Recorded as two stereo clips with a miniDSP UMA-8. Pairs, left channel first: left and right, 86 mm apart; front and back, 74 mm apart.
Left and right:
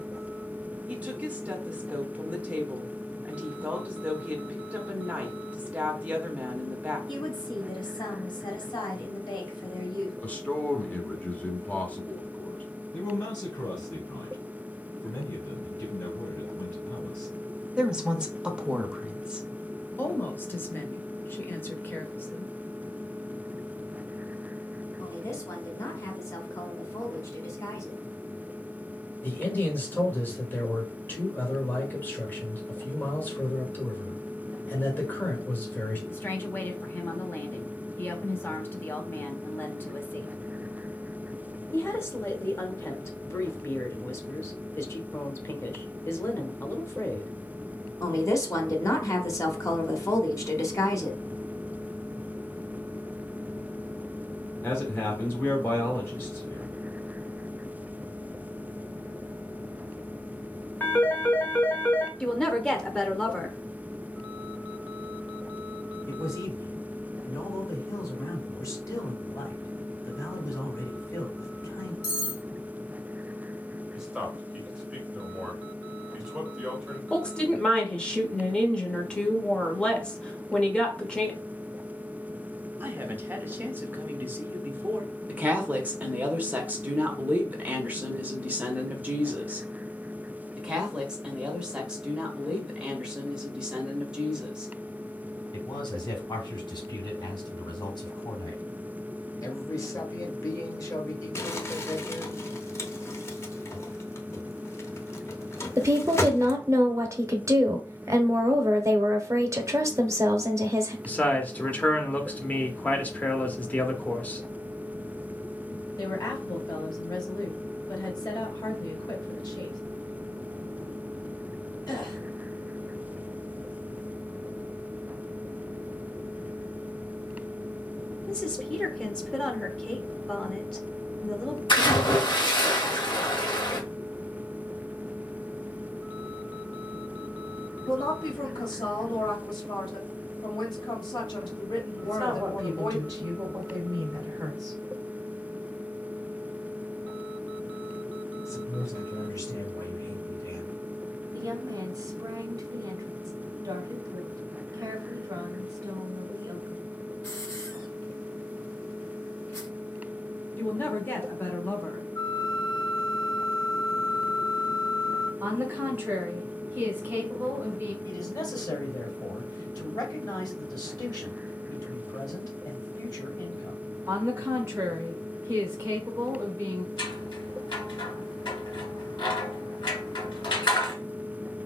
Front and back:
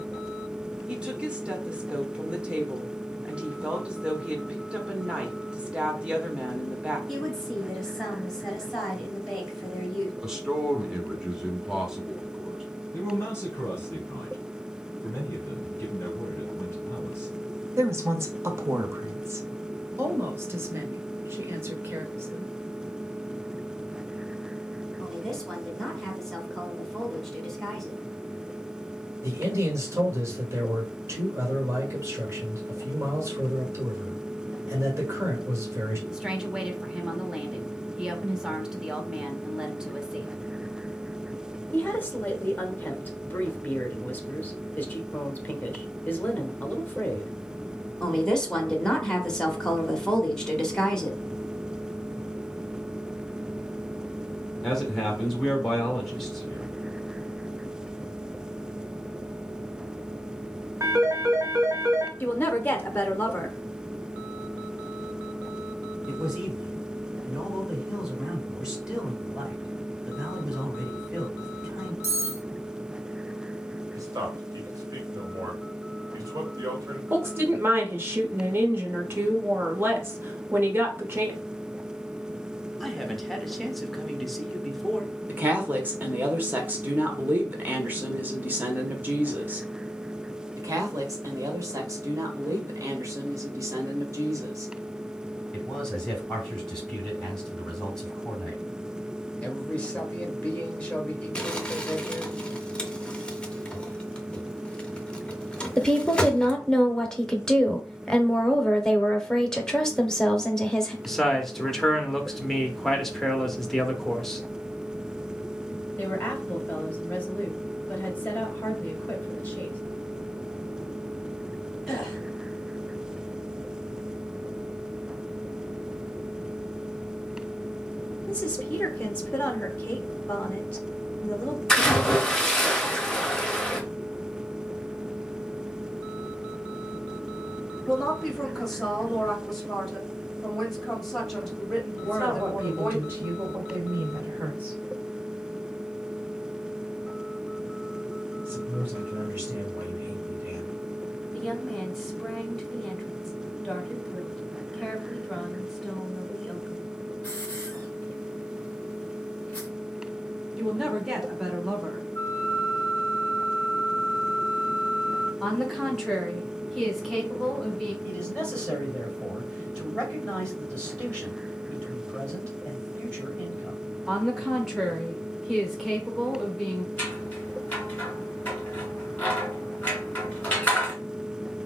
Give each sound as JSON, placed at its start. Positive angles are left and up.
{"t": 0.9, "sound": "a woman speaking", "azimuth_deg": -135, "distance_m": 1.0}
{"t": 7.1, "sound": "a woman speaking", "azimuth_deg": 85, "distance_m": 2.5}
{"t": 10.2, "sound": "a man speaking", "azimuth_deg": 115, "distance_m": 1.0}
{"t": 12.9, "sound": "a man speaking", "azimuth_deg": 35, "distance_m": 1.7}
{"t": 17.8, "sound": "a woman speaking", "azimuth_deg": -165, "distance_m": 0.9}
{"t": 20.0, "sound": "a woman speaking", "azimuth_deg": 145, "distance_m": 1.1}
{"t": 25.0, "sound": "a woman speaking", "azimuth_deg": 80, "distance_m": 1.3}
{"t": 29.2, "sound": "a man speaking", "azimuth_deg": 150, "distance_m": 1.3}
{"t": 36.1, "sound": "a woman speaking", "azimuth_deg": 110, "distance_m": 0.9}
{"t": 41.7, "sound": "a woman speaking", "azimuth_deg": 50, "distance_m": 1.0}
{"t": 48.0, "sound": "a woman speaking", "azimuth_deg": 75, "distance_m": 1.1}
{"t": 54.6, "sound": "a man speaking", "azimuth_deg": 80, "distance_m": 1.5}
{"t": 60.8, "sound": "a phone ringing", "azimuth_deg": 150, "distance_m": 0.8}
{"t": 62.2, "sound": "a woman speaking", "azimuth_deg": 25, "distance_m": 0.8}
{"t": 66.1, "sound": "a man speaking", "azimuth_deg": 105, "distance_m": 1.8}
{"t": 72.0, "sound": "cutlery clinking", "azimuth_deg": 50, "distance_m": 1.2}
{"t": 73.9, "sound": "a man speaking", "azimuth_deg": -170, "distance_m": 1.6}
{"t": 77.1, "sound": "a woman speaking", "azimuth_deg": 160, "distance_m": 1.1}
{"t": 82.8, "sound": "a man speaking", "azimuth_deg": -90, "distance_m": 0.8}
{"t": 85.3, "sound": "a woman speaking", "azimuth_deg": -145, "distance_m": 1.0}
{"t": 90.6, "sound": "a woman speaking", "azimuth_deg": -165, "distance_m": 1.4}
{"t": 95.5, "sound": "a man speaking", "azimuth_deg": 80, "distance_m": 2.0}
{"t": 99.4, "sound": "a man speaking", "azimuth_deg": 65, "distance_m": 1.3}
{"t": 101.3, "sound": "crumpling", "azimuth_deg": 65, "distance_m": 0.7}
{"t": 105.8, "sound": "a woman speaking", "azimuth_deg": -75, "distance_m": 0.9}
{"t": 111.0, "sound": "a man speaking", "azimuth_deg": 75, "distance_m": 0.8}
{"t": 116.0, "sound": "a woman speaking", "azimuth_deg": 65, "distance_m": 1.5}
{"t": 121.9, "sound": "a gasp", "azimuth_deg": 85, "distance_m": 2.5}
{"t": 128.3, "sound": "a woman speaking", "azimuth_deg": 25, "distance_m": 0.8}
{"t": 131.7, "sound": "a splash", "azimuth_deg": 80, "distance_m": 2.0}
{"t": 137.9, "sound": "a woman speaking", "azimuth_deg": 90, "distance_m": 1.7}
{"t": 142.0, "sound": "a woman speaking", "azimuth_deg": -130, "distance_m": 1.7}
{"t": 148.4, "sound": "a man speaking", "azimuth_deg": 120, "distance_m": 1.8}
{"t": 151.3, "sound": "a woman speaking", "azimuth_deg": -90, "distance_m": 1.3}
{"t": 157.2, "sound": "a hiss", "azimuth_deg": 65, "distance_m": 1.7}
{"t": 160.6, "sound": "a woman speaking", "azimuth_deg": 105, "distance_m": 0.9}
{"t": 162.2, "sound": "a flute", "azimuth_deg": 55, "distance_m": 1.1}
{"t": 165.4, "sound": "a woman speaking", "azimuth_deg": -90, "distance_m": 1.4}
{"t": 168.0, "sound": "a man speaking", "azimuth_deg": 70, "distance_m": 2.5}
{"t": 174.1, "sound": "a woman speaking", "azimuth_deg": -90, "distance_m": 1.0}
{"t": 177.0, "sound": "scissors", "azimuth_deg": 65, "distance_m": 2.0}